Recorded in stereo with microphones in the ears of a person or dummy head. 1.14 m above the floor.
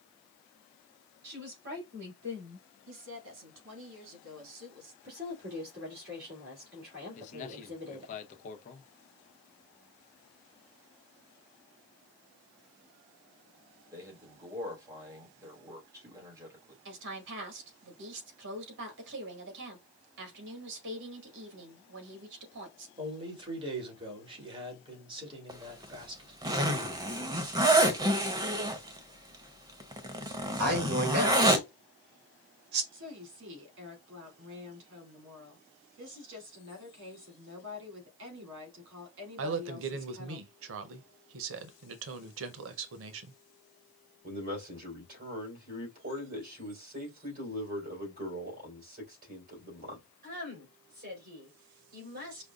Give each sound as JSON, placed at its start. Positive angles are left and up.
{"t": 1.2, "sound": "a woman speaking", "side_deg": -50, "distance_m": 2.5}
{"t": 2.9, "sound": "a woman speaking", "side_deg": -70, "distance_m": 1.9}
{"t": 5.0, "sound": "a woman speaking", "side_deg": -45, "distance_m": 2.0}
{"t": 7.2, "sound": "a man speaking", "side_deg": 40, "distance_m": 0.8}
{"t": 13.9, "sound": "a man speaking", "side_deg": -15, "distance_m": 1.4}
{"t": 16.9, "sound": "a woman speaking", "side_deg": -60, "distance_m": 1.6}
{"t": 23.0, "sound": "a man speaking", "side_deg": -25, "distance_m": 1.7}
{"t": 25.5, "sound": "a zipper", "side_deg": -15, "distance_m": 0.6}
{"t": 30.6, "sound": "a man speaking", "side_deg": -55, "distance_m": 1.9}
{"t": 32.9, "sound": "a woman speaking", "side_deg": -65, "distance_m": 2.5}
{"t": 39.4, "sound": "a woman speaking", "side_deg": -65, "distance_m": 0.6}
{"t": 44.2, "sound": "a man speaking", "side_deg": -50, "distance_m": 3.0}
{"t": 50.2, "sound": "a woman speaking", "side_deg": -50, "distance_m": 3.0}